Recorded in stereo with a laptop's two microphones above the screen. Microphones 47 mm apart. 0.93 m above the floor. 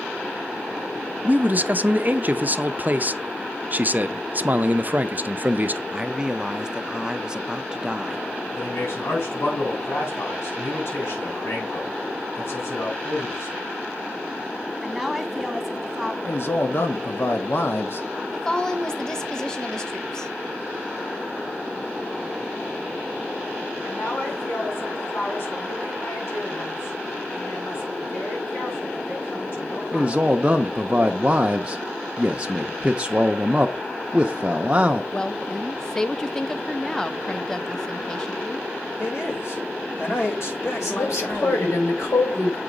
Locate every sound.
1.2 s a man speaking: 35° right (ahead or behind), 0.6 m
5.9 s a man speaking: 15° right (ahead or behind), 0.6 m
8.6 s a man speaking: 60° left (ahead or behind), 4 m
14.8 s a woman speaking: 5° left (ahead or behind), 1.6 m
16.2 s a man speaking: 55° left (ahead or behind), 1.1 m
18.3 s a woman speaking: 15° left (ahead or behind), 0.9 m
23.8 s a woman speaking: 55° left (ahead or behind), 3.5 m
29.9 s a man speaking: 25° right (ahead or behind), 0.6 m
35.1 s a woman speaking: 15° left (ahead or behind), 0.7 m
39.0 s a man speaking: 65° left (ahead or behind), 3.5 m
40.8 s a woman speaking: 80° left, 4.5 m